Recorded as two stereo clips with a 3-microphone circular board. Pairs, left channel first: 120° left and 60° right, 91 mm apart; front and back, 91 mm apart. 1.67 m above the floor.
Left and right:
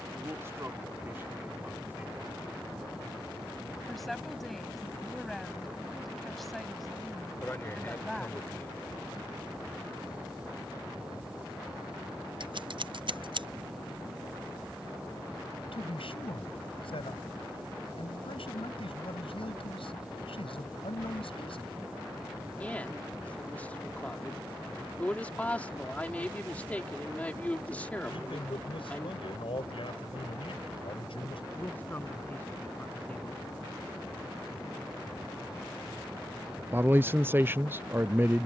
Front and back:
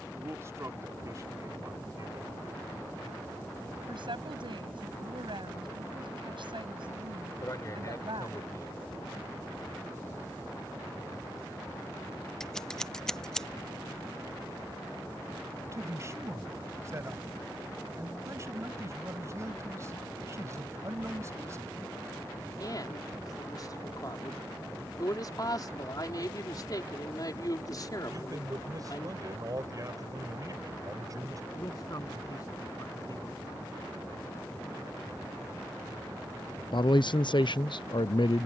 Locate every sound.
0.2 s a man speaking: 120° right; by 2.3 s 130° right
3.9 s a woman speaking: 150° right
7.4 s a man speaking: 55° left
12.4 s scissors: 85° right
15.7 s a man speaking: 125° left
22.6 s a woman speaking: 45° left
28.1 s a man speaking: 130° left
31.5 s a man speaking: 50° left
36.7 s a man speaking: 5° left